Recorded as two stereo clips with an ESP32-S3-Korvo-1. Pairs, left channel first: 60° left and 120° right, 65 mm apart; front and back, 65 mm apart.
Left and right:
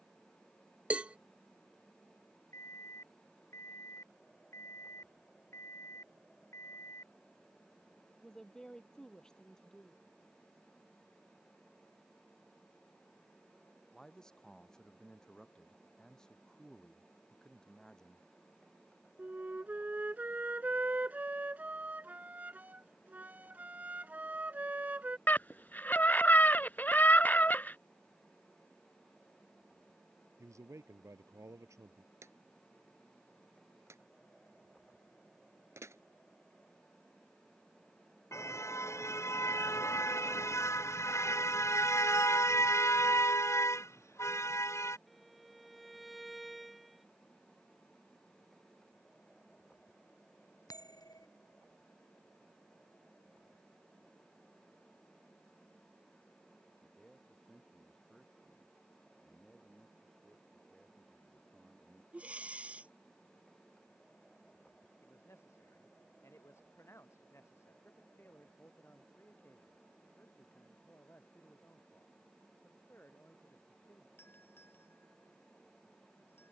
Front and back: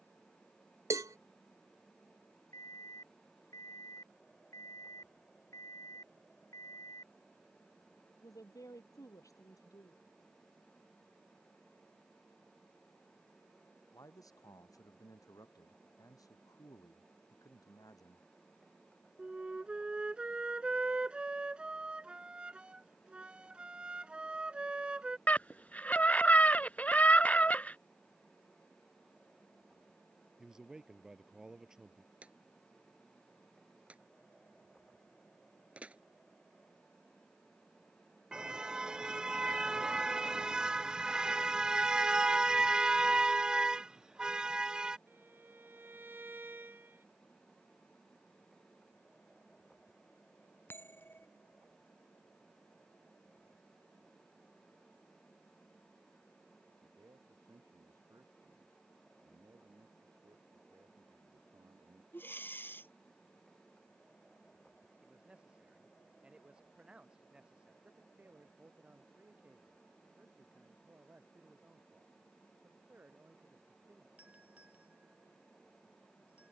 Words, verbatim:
It was a very foolish thing to do. Why this call should have been interrupted, and so cruelly, he couldn't imagine. He was awakened by the call of a trumpet. It was necessary, and it was pronounced necessary. Frickin' sailors bolted on three occasions. The first two times, more or less, due to his own fault. But the third, owing to the stupidity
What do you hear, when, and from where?
0.9 s a cowbell: 175° left
2.5 s an alarm: 25° left
8.2 s a woman speaking: 20° right
13.9 s a man speaking: 20° right
19.2 s a flute: 130° right
25.3 s a scream: 40° left
30.4 s a man speaking: 100° right
32.2 s a drawer: 115° right
38.3 s a car horn: 100° left
45.1 s a violin: 150° left
50.7 s a bell: 55° left
56.8 s a man speaking: 145° left
62.1 s breathing: 55° right
65.0 s a man speaking: 105° left
67.8 s a man speaking: 120° left
74.2 s a doorbell: 110° left